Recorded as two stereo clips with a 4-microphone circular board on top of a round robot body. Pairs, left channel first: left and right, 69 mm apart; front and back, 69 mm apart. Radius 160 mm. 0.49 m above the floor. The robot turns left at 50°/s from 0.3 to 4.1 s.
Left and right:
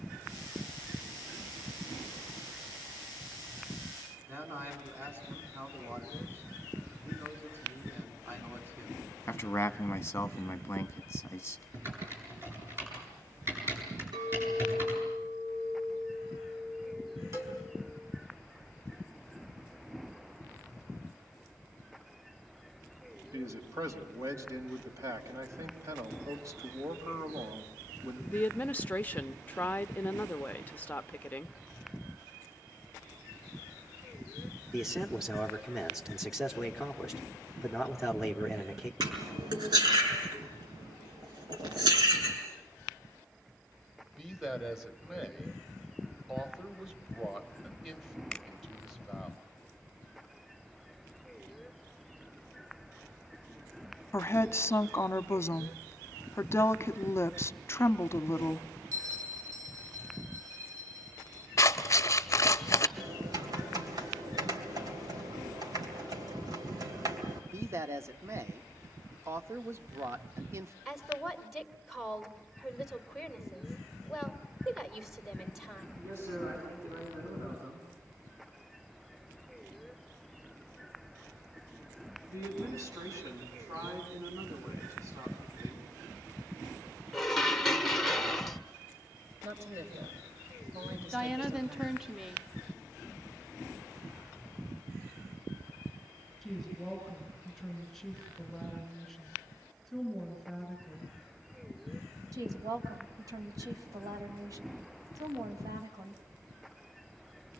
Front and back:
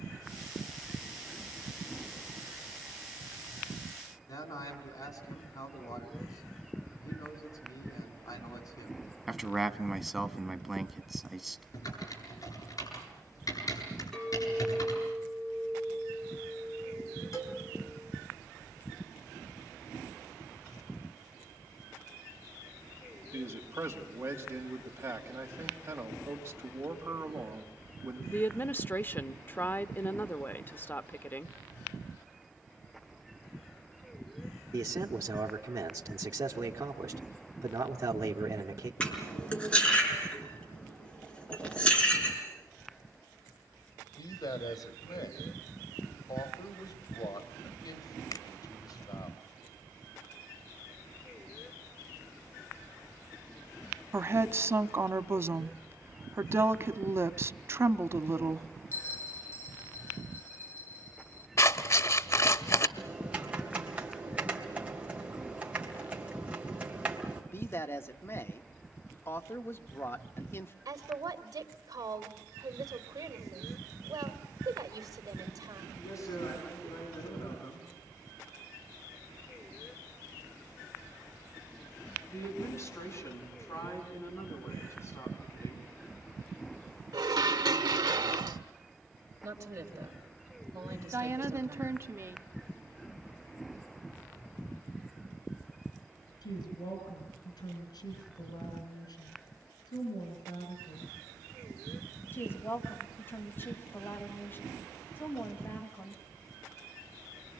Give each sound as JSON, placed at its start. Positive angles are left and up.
{"t": 4.3, "sound": "a man speaking", "azimuth_deg": -30, "distance_m": 6.0}
{"t": 9.3, "sound": "a man speaking", "azimuth_deg": 95, "distance_m": 1.2}
{"t": 11.7, "sound": "typing on a keyboard", "azimuth_deg": -35, "distance_m": 8.5}
{"t": 14.1, "sound": "a clink", "azimuth_deg": -80, "distance_m": 5.5}
{"t": 17.3, "sound": "a cowbell", "azimuth_deg": -40, "distance_m": 5.0}
{"t": 23.3, "sound": "a man speaking", "azimuth_deg": -130, "distance_m": 3.5}
{"t": 28.3, "sound": "a woman speaking", "azimuth_deg": 40, "distance_m": 0.8}
{"t": 34.7, "sound": "a man speaking", "azimuth_deg": -170, "distance_m": 2.0}
{"t": 39.0, "sound": "cutlery clinking", "azimuth_deg": -75, "distance_m": 5.5}
{"t": 44.2, "sound": "a man speaking", "azimuth_deg": -5, "distance_m": 2.5}
{"t": 48.3, "sound": "a finger snap", "azimuth_deg": 10, "distance_m": 1.4}
{"t": 54.1, "sound": "a woman speaking", "azimuth_deg": 135, "distance_m": 1.1}
{"t": 58.9, "sound": "a bell", "azimuth_deg": -50, "distance_m": 1.6}
{"t": 61.6, "sound": "scissors", "azimuth_deg": 45, "distance_m": 0.7}
{"t": 63.0, "sound": "typing on a keyboard", "azimuth_deg": -110, "distance_m": 3.5}
{"t": 67.5, "sound": "a man speaking", "azimuth_deg": -50, "distance_m": 1.3}
{"t": 70.8, "sound": "a woman speaking", "azimuth_deg": 180, "distance_m": 3.0}
{"t": 76.0, "sound": "a man speaking", "azimuth_deg": -40, "distance_m": 8.0}
{"t": 82.3, "sound": "a woman speaking", "azimuth_deg": -50, "distance_m": 7.5}
{"t": 87.1, "sound": "dishes clattering", "azimuth_deg": 175, "distance_m": 1.5}
{"t": 89.4, "sound": "a woman speaking", "azimuth_deg": -135, "distance_m": 3.5}
{"t": 91.1, "sound": "a woman speaking", "azimuth_deg": -170, "distance_m": 1.5}
{"t": 96.4, "sound": "a woman speaking", "azimuth_deg": 0, "distance_m": 4.0}
{"t": 102.3, "sound": "a woman speaking", "azimuth_deg": -60, "distance_m": 4.0}